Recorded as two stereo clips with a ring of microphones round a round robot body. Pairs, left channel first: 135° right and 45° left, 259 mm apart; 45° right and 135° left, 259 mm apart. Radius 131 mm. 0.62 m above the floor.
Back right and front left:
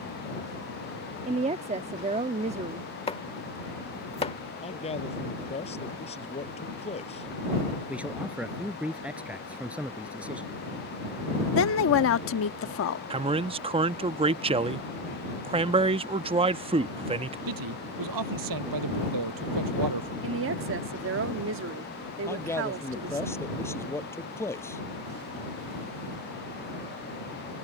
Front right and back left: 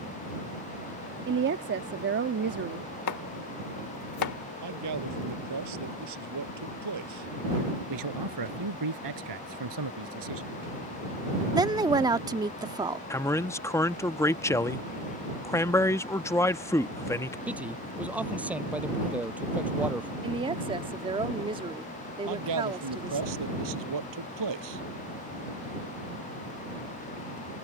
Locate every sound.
1.3 s a woman speaking: 100° left
3.1 s chopping: 65° right
4.6 s a man speaking: 160° left
7.9 s a man speaking: 130° left
11.6 s a woman speaking: 155° right
13.1 s a man speaking: 20° left
17.5 s a man speaking: 50° left
20.2 s a woman speaking: 70° left
22.3 s a man speaking: 145° left